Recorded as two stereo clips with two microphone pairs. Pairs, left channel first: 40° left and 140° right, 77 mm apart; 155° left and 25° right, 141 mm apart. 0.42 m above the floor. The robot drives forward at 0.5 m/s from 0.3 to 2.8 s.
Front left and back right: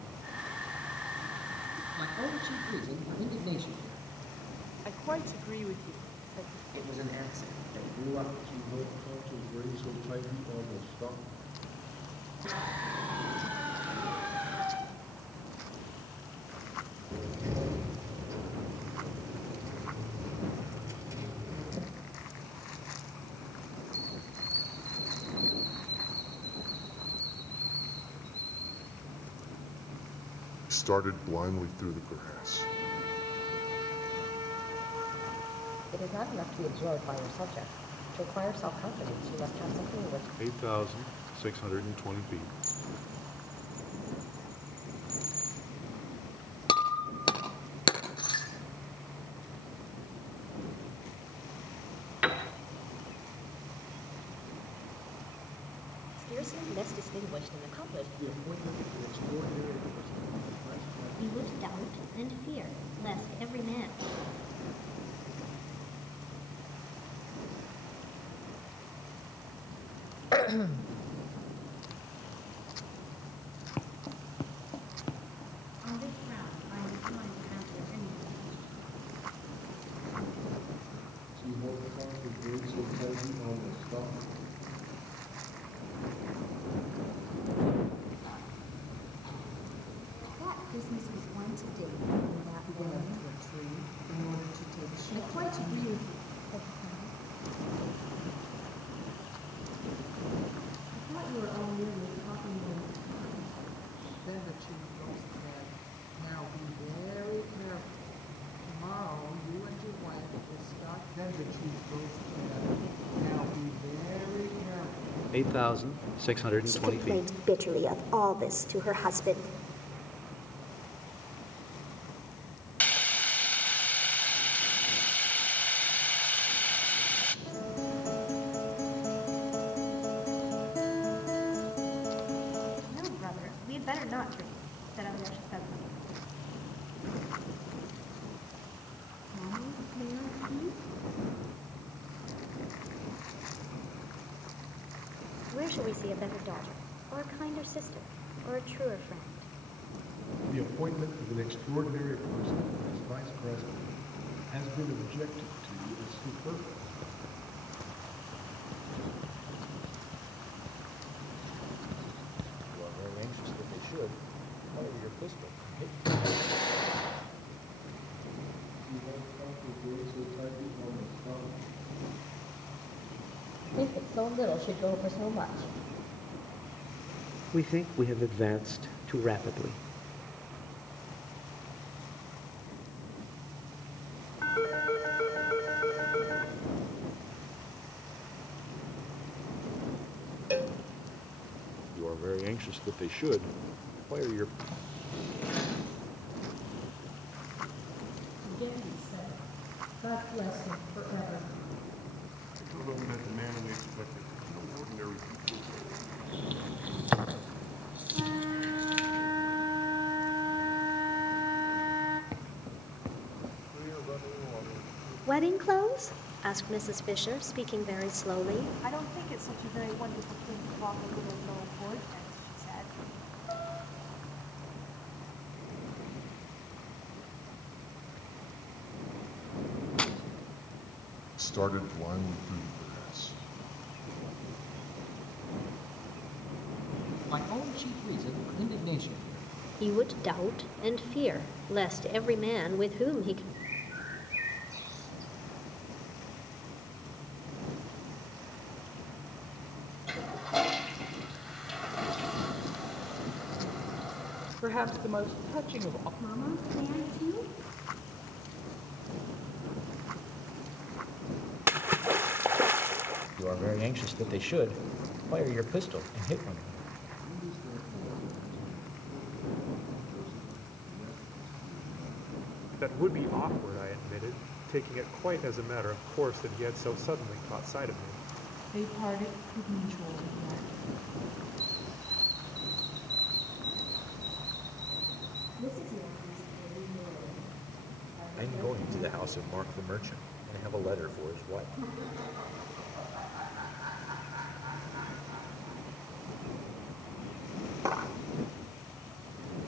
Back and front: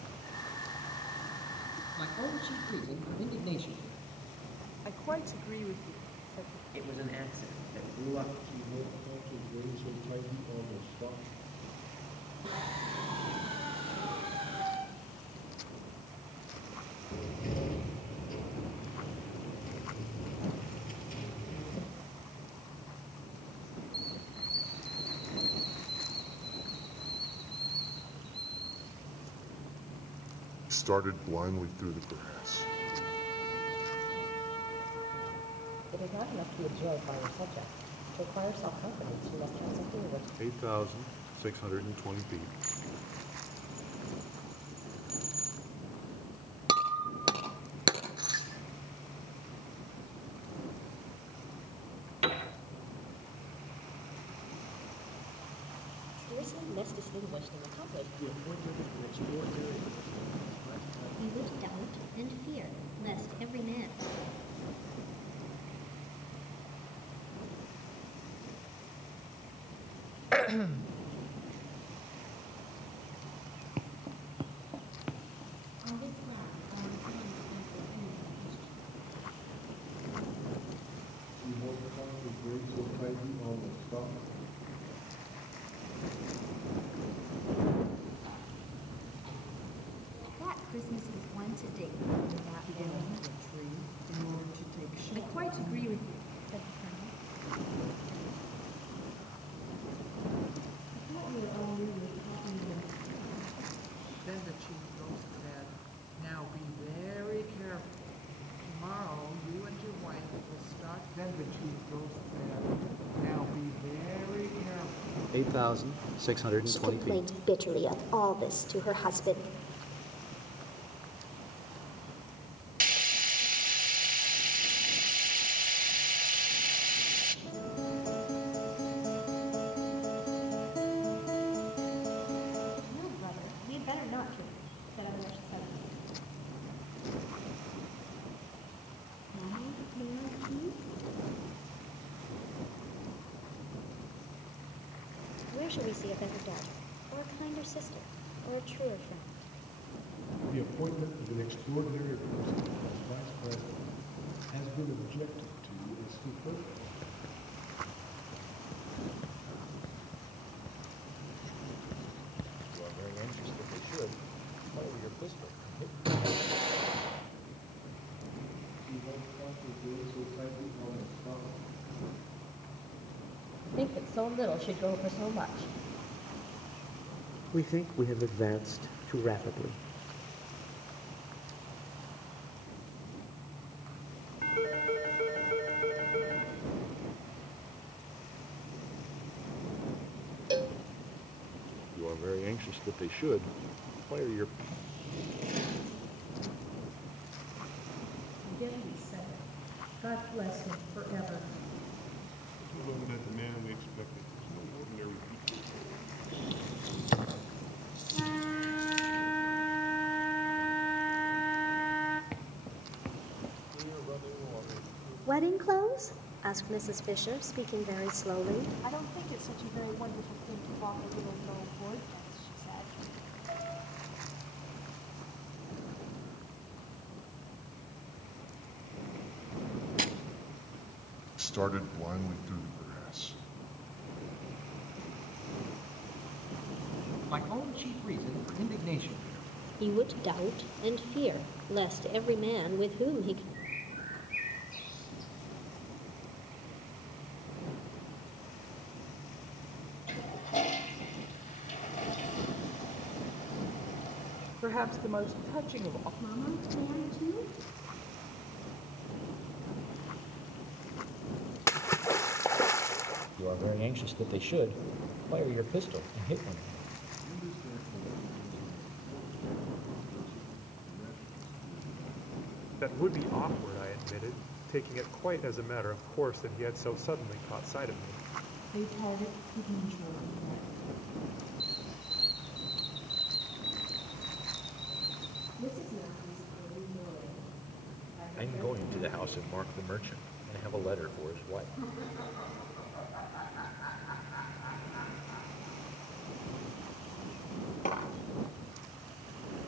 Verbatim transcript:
My only chief reason for indignation here. I quite agree with you. I, It was an accident that blew up. See what council's rein so tightly on the stuff? Started blindly through the grass. It is not enough to be absorbed by your subject. To acquire self-confidence, you must have something which... eight thousand six hundred twenty feet. Scarcely less distinguished and accomplished. The appointment of an extraordinary commission. You would doubt and fear, lest every man... On this ground, I am inclined to answer any question. See what council's rein so tightly on the stuff? That Christmas is once a day in that to get under a tree in order to take shelter. I quite agree with you, said the Colonel. I thought you were all merely talking about time. Send the two adults to bed. Now be very careful. Tomorrow you and your wife will start. Send the two adults to bed. Now be very careful. eight thousand six hundred twenty feet. She complained bitterly of all this to her husband. Better not to, said Alyosha suddenly. Mama, may I choose? Where shall we see a better daughter, or a kinder sister, or a truer friend? The appointment of an extraordinary person as vice president has been objected to as superfluous. Very anxious that they should. However, your pistol can hit you. You won't counsel doing so tightly on the thumb. Think that so little should go for so much. We think we have advanced too rapidly. You are very anxious that they should. Fire your... Forgetting seven. God bless him forever. I told them that the man we expected was no ordinary people. Clear running water. Wedding clothes? Asked Missus Fisher, speaking very slowly. I don't think it's such a very wonderful thing to walk a little low boyfriends, she said. Started blindly through the grass. My only chief reason for indignation here. He would doubt and fear, lest every man with whom he... Perhaps the most touching of all. Mama, may I too? You are very anxious that they should. Fire your pistol and hit one of them. That would be awkward, I admitted, taking it quite as a matter of course that he had so suddenly caught sight of me. They parted with mutual regret. Missus Matthews very morally. I'm going to the house of Mark the merchant and have a letter for his wife.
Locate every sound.
2.0 s a man speaking: 155° right, 5 m
4.8 s a woman speaking: 90° left, 1.3 m
6.7 s a man speaking: 100° right, 7.5 m
8.4 s a man speaking: 45° right, 5.5 m
12.4 s a scream: 75° right, 5.5 m
17.1 s a cupboard door: 170° left, 4.5 m
23.9 s a squeak: 105° left, 5 m
30.7 s a man speaking: 30° left, 1.0 m
32.3 s a trumpet: 145° right, 8 m
35.9 s a man speaking: 40° right, 1.9 m
40.4 s a man speaking: straight ahead, 1.0 m
42.6 s dishes clattering: 110° right, 3 m
46.7 s breaking glass: 35° left, 2 m
52.2 s a piano: 70° right, 3.5 m
56.2 s a woman speaking: 60° right, 2.5 m
58.2 s a man speaking: 150° right, 5 m
61.2 s a woman speaking: 30° right, 4 m
64.0 s a gunshot: 140° right, 8 m
70.3 s throat clearing: 65° left, 0.8 m
73.8 s footsteps: 25° right, 1.1 m; by 75.5 s 70° left, 2 m
75.8 s a woman speaking: 75° right, 7.5 m
81.4 s a man speaking: 130° right, 8 m
87.8 s ticking: 25° left, 8.5 m
90.4 s a woman speaking: 110° right, 5 m
92.7 s a woman speaking: straight ahead, 7.5 m
95.2 s a woman speaking: 75° left, 6 m
100.9 s a woman speaking: 150° left, 6 m
104.2 s a woman speaking: 60° left, 4.5 m
111.2 s a woman speaking: 100° right, 3.5 m
115.3 s a man speaking: 20° right, 0.9 m
116.7 s a woman speaking: 170° right, 1.7 m
122.8 s frying: 30° right, 0.9 m
127.5 s a guitar: 95° left, 7 m
132.9 s a woman speaking: 110° left, 4 m
139.3 s a woman speaking: 100° left, 4.5 m
145.5 s a woman speaking: 160° left, 1.6 m
150.5 s a man speaking: 145° left, 3.5 m
156.8 s writing: 140° right, 2 m
162.7 s a man speaking: 150° right, 1.9 m
166.1 s an explosion: 25° left, 5 m
168.8 s a man speaking: 120° right, 7.5 m
173.7 s a woman speaking: 65° left, 2 m
177.5 s a man speaking: 110° left, 0.9 m
184.4 s a phone ringing: 10° right, 2.5 m
190.5 s a cowbell: 80° right, 0.6 m
192.0 s a man speaking: 80° right, 0.8 m
194.6 s scissors: 30° right, 9 m
198.4 s a woman speaking: 45° left, 6 m
202.6 s a man speaking: 165° left, 3 m
205.5 s crushing: 150° left, 3 m
208.1 s a flute: 125° right, 1.6 m
212.3 s footsteps: 110° right, 3 m; by 213.6 s 115° right, 2.5 m
213.7 s a man speaking: 15° left, 2.5 m
215.3 s a woman speaking: 55° right, 1.3 m
218.8 s a woman speaking: 100° left, 2.5 m
223.5 s a piano: straight ahead, 9.5 m
230.0 s tearing paper: 35° right, 0.8 m
231.4 s a man speaking: 60° left, 1.7 m
237.3 s a man speaking: 50° left, 4 m
239.8 s a woman speaking: 40° right, 1.3 m
243.5 s a bird: 170° left, 3 m
250.1 s a toilet flushing: 135° left, 1.3 m
254.6 s a woman speaking: 85° right, 1.1 m
256.2 s a woman speaking: 95° left, 3.5 m
261.7 s a splash: 150° right, 0.7 m
263.4 s a man speaking: 55° right, 1.5 m
267.2 s a man speaking: 125° right, 6.5 m
272.8 s a man speaking: 145° right, 1.1 m
278.7 s a woman speaking: 120° left, 3 m
281.6 s a squeak: 110° right, 1.3 m
285.6 s a woman speaking: 110° right, 8.5 m
288.4 s a man speaking: 135° right, 1.8 m
291.8 s laughter: 145° right, 5.5 m
297.9 s a clap: 170° left, 8.5 m